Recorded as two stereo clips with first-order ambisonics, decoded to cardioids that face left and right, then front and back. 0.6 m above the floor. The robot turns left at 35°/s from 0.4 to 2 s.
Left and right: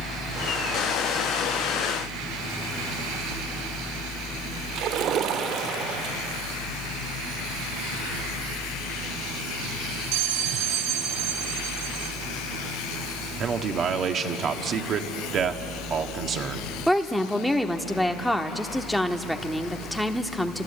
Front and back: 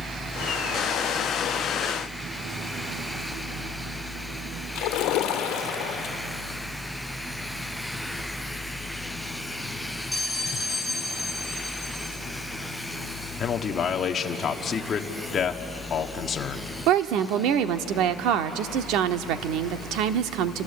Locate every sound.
4.8 s a splash: 45° right, 3 m
10.1 s a bell: 90° right, 4 m
13.4 s a man speaking: 55° right, 1.3 m
16.9 s a woman speaking: straight behind, 1.1 m